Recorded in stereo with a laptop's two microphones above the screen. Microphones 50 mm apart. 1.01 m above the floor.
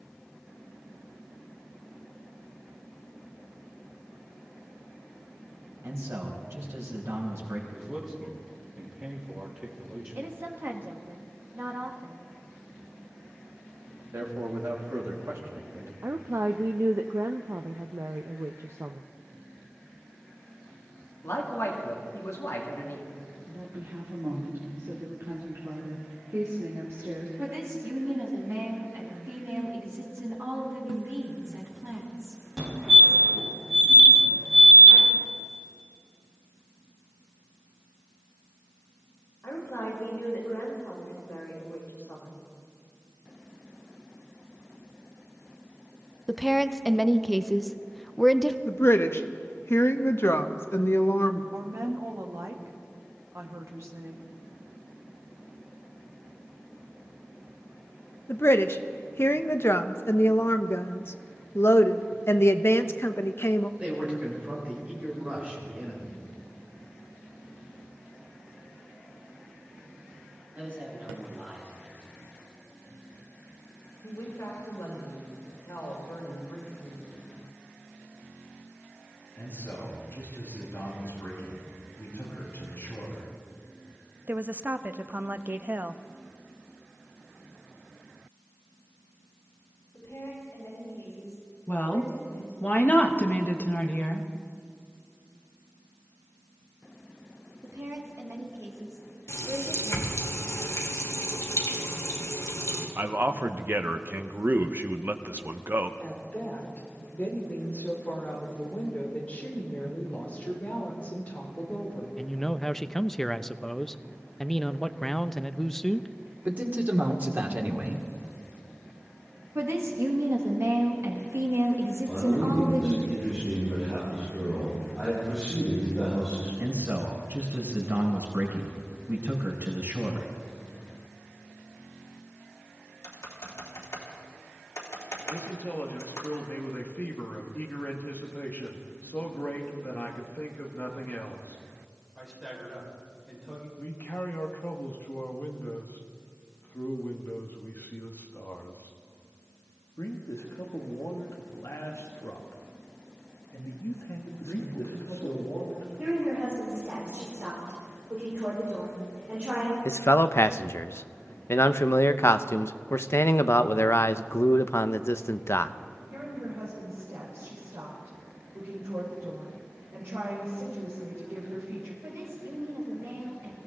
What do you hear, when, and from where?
5.8 s a man speaking: 65° right (ahead or behind), 5 m
7.7 s a man speaking: 40° right (ahead or behind), 2.5 m
10.2 s a woman speaking: 45° right (ahead or behind), 1.5 m
14.1 s a man speaking: 65° right (ahead or behind), 2.5 m
16.0 s a woman speaking: 60° right (ahead or behind), 0.5 m
21.2 s a man speaking: 65° left (ahead or behind), 2.5 m
23.5 s a woman speaking: 80° right, 2.5 m
27.4 s a woman speaking: 55° right (ahead or behind), 7.5 m
32.6 s a fire alarm: 10° right (ahead or behind), 5.5 m
39.4 s a woman speaking: 45° left (ahead or behind), 5.5 m
46.3 s a woman speaking: centre (ahead or behind), 0.8 m
48.7 s a woman speaking: 55° left (ahead or behind), 1.1 m
51.5 s a woman speaking: 70° right (ahead or behind), 1.8 m
58.3 s a woman speaking: 55° left (ahead or behind), 0.8 m
63.8 s a man speaking: 25° right (ahead or behind), 5 m
70.5 s a man speaking: 35° right (ahead or behind), 6 m
74.0 s a woman speaking: 85° left, 3.5 m
79.4 s a man speaking: 45° left (ahead or behind), 6.5 m
84.3 s a woman speaking: 40° right (ahead or behind), 0.8 m
89.9 s a woman speaking: 75° left (ahead or behind), 7 m
91.7 s a woman speaking: 35° left (ahead or behind), 1.1 m
97.6 s a woman speaking: 75° right (ahead or behind), 2.5 m
99.3 s a running tap: 85° left, 2.5 m
103.0 s a man speaking: 45° right (ahead or behind), 0.9 m
106.0 s a woman speaking: 30° left (ahead or behind), 3 m
112.2 s a man speaking: 10° left (ahead or behind), 0.7 m
116.5 s a man speaking: 40° right (ahead or behind), 2 m
119.5 s a woman speaking: 65° right (ahead or behind), 1.7 m
122.1 s a man speaking: centre (ahead or behind), 6.5 m
126.6 s a man speaking: 45° right (ahead or behind), 5 m
133.0 s typing on a keyboard: 75° left (ahead or behind), 3 m
135.3 s a man speaking: 40° left (ahead or behind), 1.6 m
142.2 s a man speaking: centre (ahead or behind), 4.5 m
143.8 s a man speaking: 45° left (ahead or behind), 1.4 m
150.0 s a man speaking: 70° left (ahead or behind), 1.4 m
154.5 s a man speaking: 60° left (ahead or behind), 2.5 m
156.0 s a woman speaking: 30° right (ahead or behind), 4 m
159.8 s a man speaking: 60° left (ahead or behind), 0.6 m
166.1 s a woman speaking: 65° right (ahead or behind), 3.5 m
172.0 s a woman speaking: 75° right (ahead or behind), 5.5 m